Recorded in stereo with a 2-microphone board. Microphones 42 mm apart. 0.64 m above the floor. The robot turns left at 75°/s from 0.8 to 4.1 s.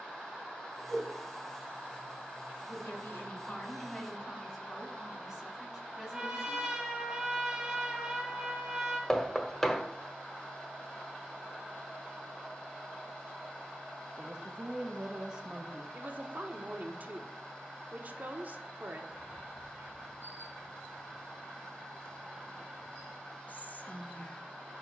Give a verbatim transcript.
Would there be any harm in letting Congress vote on a suffrage resolution? It was the very littlest monkey. It was a fine morning, too. Which goes for it? Somewhere.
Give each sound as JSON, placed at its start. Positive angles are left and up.
{"t": 0.9, "sound": "a whoosh", "side_deg": -75, "distance_m": 5.5}
{"t": 2.6, "sound": "a woman speaking", "azimuth_deg": 110, "distance_m": 5.5}
{"t": 6.1, "sound": "a trumpet", "side_deg": -15, "distance_m": 3.0}
{"t": 9.1, "sound": "knocking", "side_deg": 10, "distance_m": 1.2}
{"t": 14.2, "sound": "a woman speaking", "side_deg": -20, "distance_m": 1.0}
{"t": 15.9, "sound": "a woman speaking", "side_deg": -40, "distance_m": 1.4}
{"t": 19.1, "sound": "a squeak", "side_deg": -65, "distance_m": 2.5}
{"t": 23.5, "sound": "whispering", "side_deg": 45, "distance_m": 0.8}